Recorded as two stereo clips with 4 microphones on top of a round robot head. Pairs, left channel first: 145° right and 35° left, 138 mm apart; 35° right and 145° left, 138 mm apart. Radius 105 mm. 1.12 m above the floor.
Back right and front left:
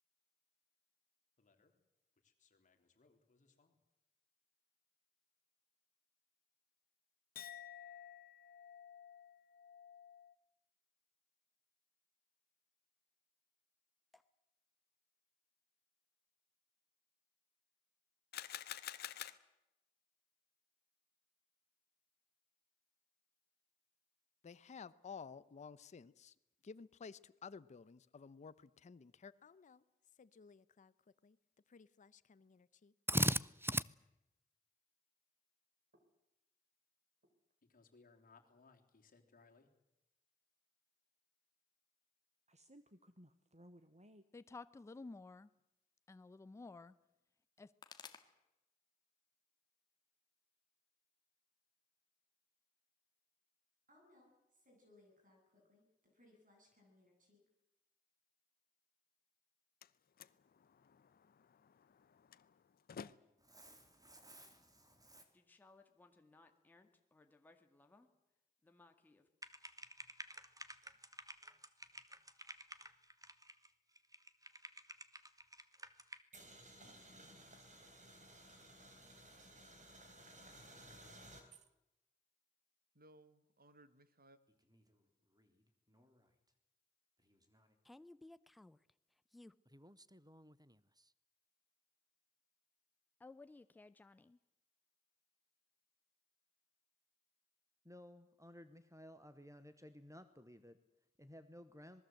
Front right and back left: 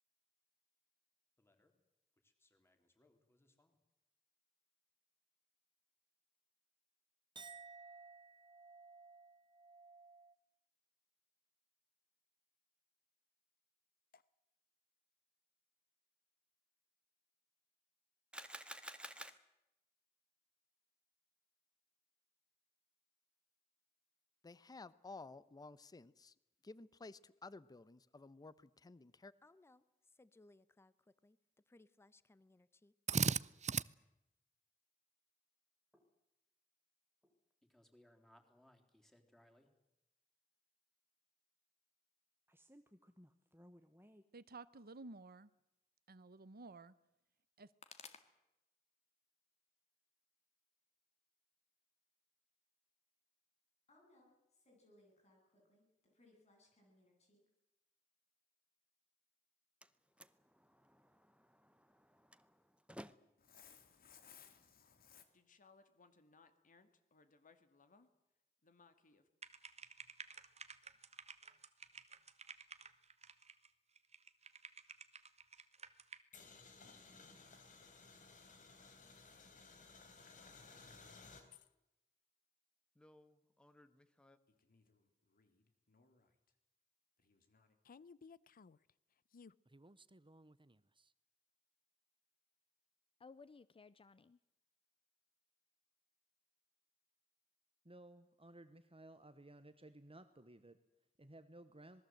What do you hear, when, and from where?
1.4 s a man speaking: 110° right, 3.5 m
7.3 s a clink: 160° right, 1.2 m
14.1 s dripping: 55° right, 0.7 m
18.3 s a camera shutter: 135° right, 1.0 m
24.4 s a man speaking: 100° right, 0.9 m
29.4 s a woman speaking: 110° right, 1.0 m
33.1 s a drill: 110° left, 0.5 m
35.9 s knocking: 55° left, 3.5 m
37.6 s a man speaking: 125° right, 3.5 m
42.5 s a woman speaking: 70° left, 1.2 m
44.3 s a woman speaking: 145° left, 0.8 m
47.8 s a pop: 80° right, 1.9 m
53.9 s a woman speaking: 5° left, 9.5 m
59.8 s a door slam: 135° right, 0.8 m
63.4 s crumpling: 30° right, 2.5 m
65.3 s a woman speaking: 65° right, 2 m
69.4 s typing on a keyboard: 100° left, 1.3 m
76.3 s boiling: 5° right, 3.5 m
81.5 s keys jangling: 5° right, 0.5 m
83.0 s a man speaking: 45° left, 1.4 m
84.5 s a man speaking: 25° right, 3.5 m
87.8 s a woman speaking: 50° right, 0.7 m
89.7 s a man speaking: 95° left, 0.8 m
93.2 s a woman speaking: 70° right, 0.7 m
97.8 s a man speaking: 100° left, 1.2 m